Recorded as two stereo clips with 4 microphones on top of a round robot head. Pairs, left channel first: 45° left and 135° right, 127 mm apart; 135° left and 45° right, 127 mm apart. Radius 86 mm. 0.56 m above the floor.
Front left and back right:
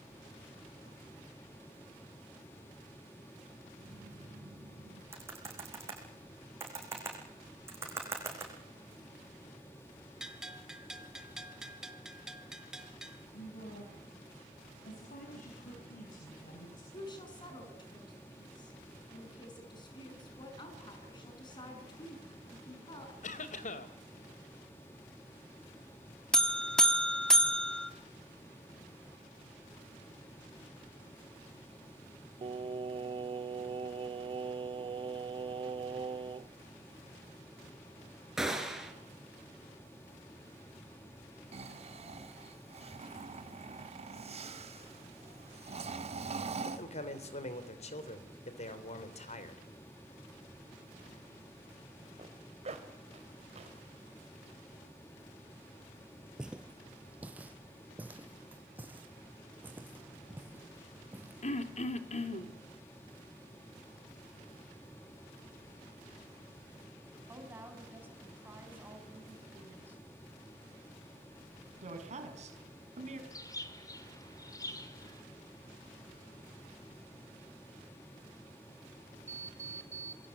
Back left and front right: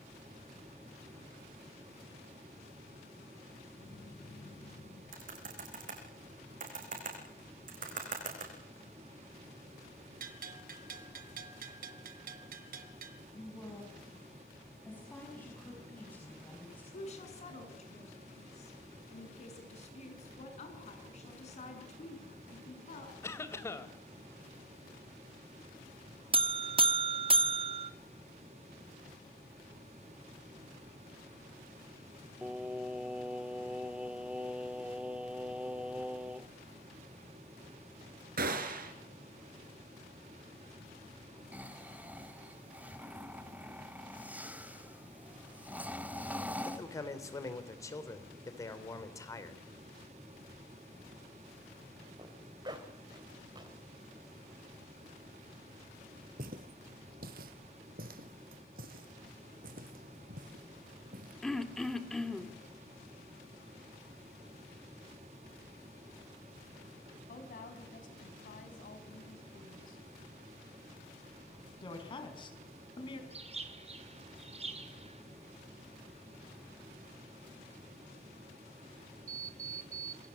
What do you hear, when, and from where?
3.8 s a phone buzzing: straight behind, 7 m
5.1 s typing on a keyboard: 65° right, 6 m
10.2 s a bell: 50° right, 2 m
13.3 s a woman speaking: 60° left, 6 m
16.9 s a woman speaking: 100° left, 6.5 m
23.2 s a cough: 65° left, 2.5 m
26.3 s a buzzer: 40° right, 1.4 m
32.4 s singing: 120° right, 0.7 m
38.4 s a gunshot: 50° right, 3 m
41.5 s snoring: 120° right, 1.8 m
46.6 s a man speaking: 75° left, 3 m
52.2 s a zipper: 100° right, 3 m
56.4 s footsteps: 50° right, 0.7 m; by 61.3 s 60° right, 3.5 m
61.4 s throat clearing: 50° left, 2 m
67.3 s a woman speaking: 150° left, 4.5 m
71.8 s a woman speaking: 170° right, 5 m
73.3 s a bird: 15° right, 2.5 m
79.3 s an alarm clock: 65° right, 1.7 m